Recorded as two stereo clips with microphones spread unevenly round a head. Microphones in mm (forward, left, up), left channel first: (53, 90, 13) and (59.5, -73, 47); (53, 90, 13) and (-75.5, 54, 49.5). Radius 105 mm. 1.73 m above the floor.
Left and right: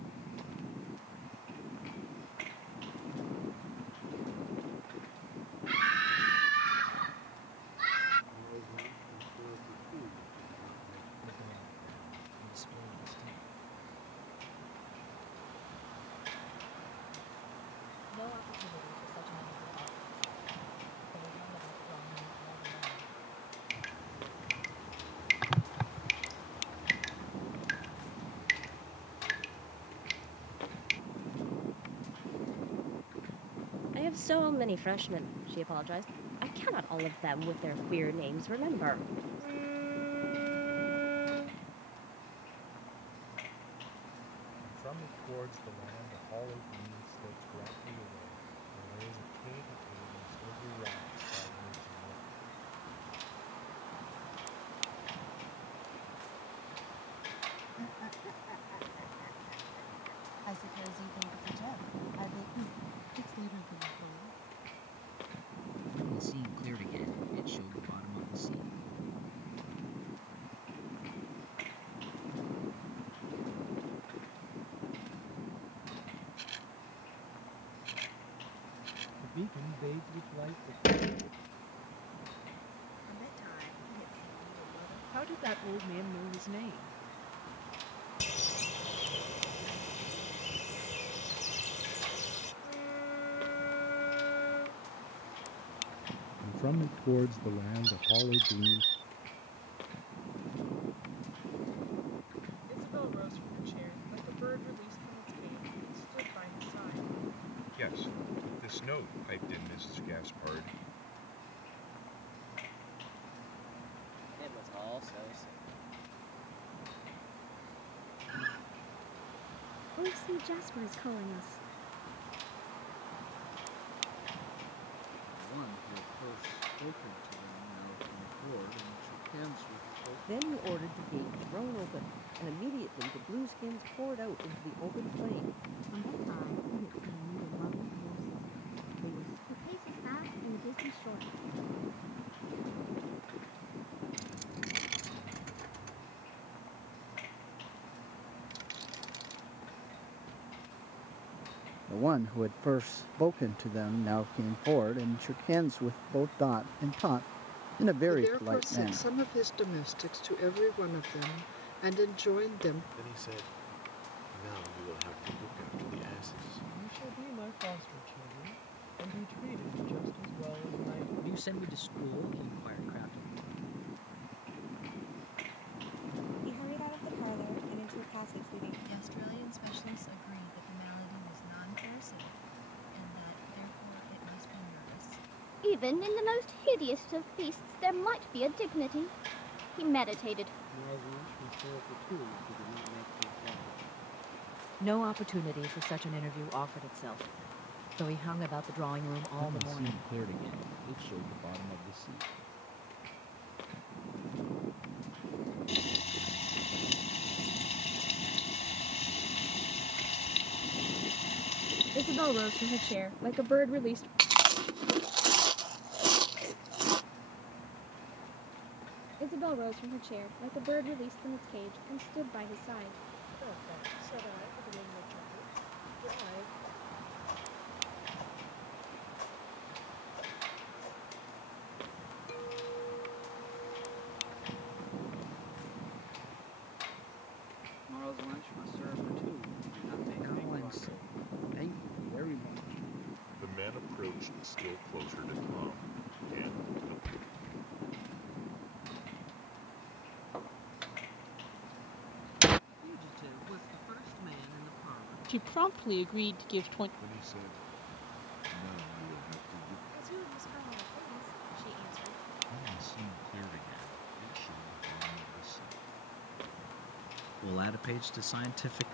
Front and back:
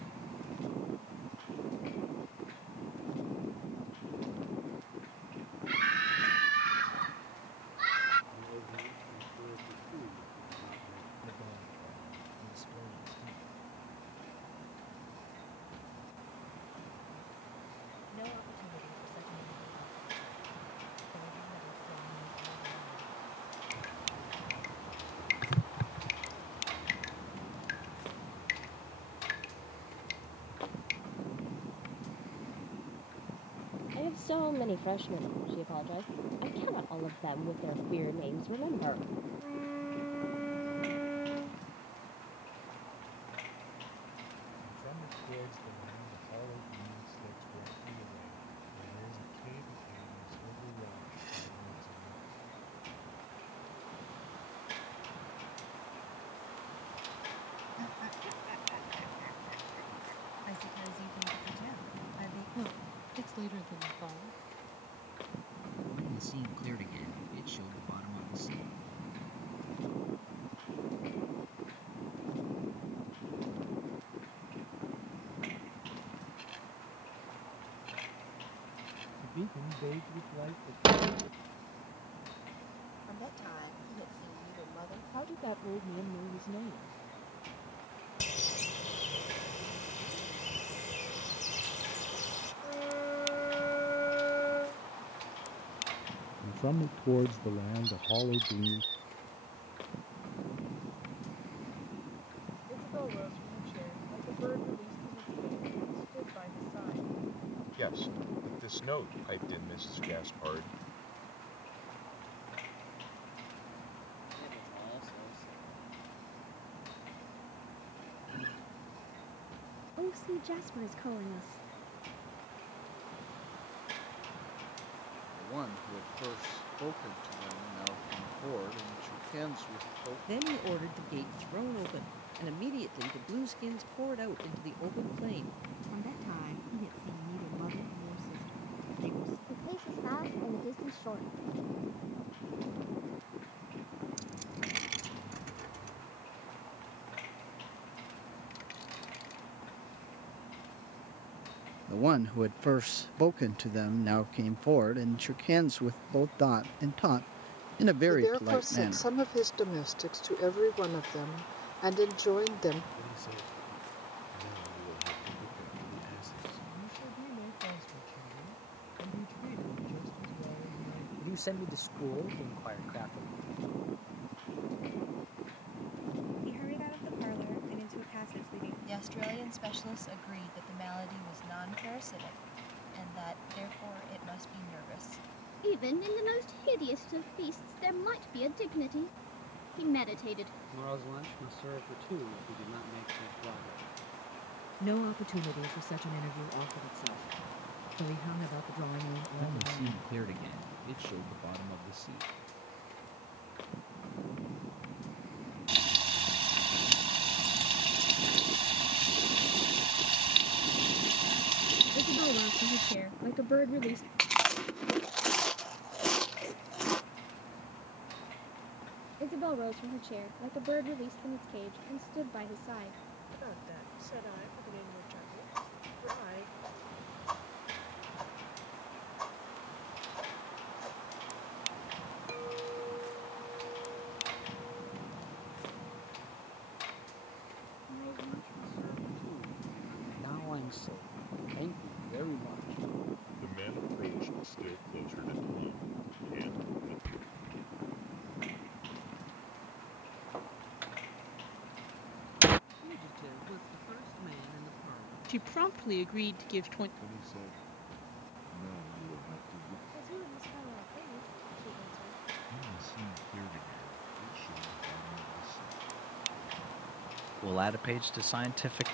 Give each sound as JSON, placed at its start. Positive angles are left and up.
{"t": 5.7, "sound": "a scream", "azimuth_deg": -125}
{"t": 8.3, "sound": "a man speaking", "azimuth_deg": -130}
{"t": 11.2, "sound": "a man speaking", "azimuth_deg": -110}
{"t": 18.1, "sound": "a woman speaking", "azimuth_deg": 35}
{"t": 23.7, "sound": "dripping", "azimuth_deg": -5}
{"t": 30.6, "sound": "a thud", "azimuth_deg": 70}
{"t": 34.0, "sound": "a woman speaking", "azimuth_deg": -55}
{"t": 39.4, "sound": "a flute", "azimuth_deg": -85}
{"t": 44.6, "sound": "a man speaking", "azimuth_deg": 15}
{"t": 51.2, "sound": "tearing paper", "azimuth_deg": -115}
{"t": 57.8, "sound": "laughter", "azimuth_deg": 170}
{"t": 60.5, "sound": "a woman speaking", "azimuth_deg": 25}
{"t": 62.5, "sound": "a woman speaking", "azimuth_deg": 105}
{"t": 66.0, "sound": "a man speaking", "azimuth_deg": -135}
{"t": 76.4, "sound": "a camera shutter", "azimuth_deg": -85}
{"t": 79.2, "sound": "a man speaking", "azimuth_deg": -125}
{"t": 80.8, "sound": "a door slam", "azimuth_deg": 150}
{"t": 83.1, "sound": "a woman speaking", "azimuth_deg": 80}
{"t": 85.1, "sound": "a woman speaking", "azimuth_deg": -55}
{"t": 88.2, "sound": "a bird", "azimuth_deg": 45}
{"t": 92.6, "sound": "a flute", "azimuth_deg": 85}
{"t": 96.4, "sound": "a man speaking", "azimuth_deg": 60}
{"t": 97.8, "sound": "a bird", "azimuth_deg": -95}
{"t": 102.7, "sound": "a woman speaking", "azimuth_deg": -80}
{"t": 107.8, "sound": "a man speaking", "azimuth_deg": 75}
{"t": 114.4, "sound": "a man speaking", "azimuth_deg": -20}
{"t": 118.3, "sound": "a guitar", "azimuth_deg": -105}
{"t": 120.0, "sound": "a woman speaking", "azimuth_deg": -125}
{"t": 125.3, "sound": "a man speaking", "azimuth_deg": 110}
{"t": 130.3, "sound": "a woman speaking", "azimuth_deg": -165}
{"t": 135.9, "sound": "a woman speaking", "azimuth_deg": 170}
{"t": 139.5, "sound": "a woman speaking", "azimuth_deg": 80}
{"t": 144.2, "sound": "a dropped coin", "azimuth_deg": -130}
{"t": 148.5, "sound": "a rattle", "azimuth_deg": -30}
{"t": 151.9, "sound": "a man speaking", "azimuth_deg": -160}
{"t": 158.1, "sound": "a woman speaking", "azimuth_deg": 80}
{"t": 162.9, "sound": "a man speaking", "azimuth_deg": 5}
{"t": 166.7, "sound": "a woman speaking", "azimuth_deg": 10}
{"t": 171.2, "sound": "a man speaking", "azimuth_deg": 85}
{"t": 176.4, "sound": "a woman speaking", "azimuth_deg": 40}
{"t": 178.9, "sound": "a woman speaking", "azimuth_deg": 105}
{"t": 185.6, "sound": "a woman speaking", "azimuth_deg": 5}
{"t": 190.7, "sound": "a man speaking", "azimuth_deg": 150}
{"t": 194.8, "sound": "a woman speaking", "azimuth_deg": 5}
{"t": 199.4, "sound": "a man speaking", "azimuth_deg": -155}
{"t": 205.7, "sound": "frying", "azimuth_deg": 160}
{"t": 211.9, "sound": "a woman speaking", "azimuth_deg": -5}
{"t": 214.2, "sound": "chewing", "azimuth_deg": -90}
{"t": 219.2, "sound": "a woman speaking", "azimuth_deg": -130}
{"t": 223.3, "sound": "a woman speaking", "azimuth_deg": -140}
{"t": 225.6, "sound": "a whoosh", "azimuth_deg": 125}
{"t": 232.3, "sound": "a clink", "azimuth_deg": 135}
{"t": 237.9, "sound": "a man speaking", "azimuth_deg": -5}
{"t": 240.2, "sound": "a man speaking", "azimuth_deg": 65}
{"t": 243.4, "sound": "a man speaking", "azimuth_deg": -20}
{"t": 247.1, "sound": "a door slam", "azimuth_deg": -145}
{"t": 252.7, "sound": "a woman speaking", "azimuth_deg": -120}
{"t": 255.3, "sound": "a woman speaking", "azimuth_deg": 25}
{"t": 257.0, "sound": "a man speaking", "azimuth_deg": -75}
{"t": 259.9, "sound": "a woman speaking", "azimuth_deg": -90}
{"t": 262.5, "sound": "a man speaking", "azimuth_deg": -115}
{"t": 267.4, "sound": "a man speaking", "azimuth_deg": 120}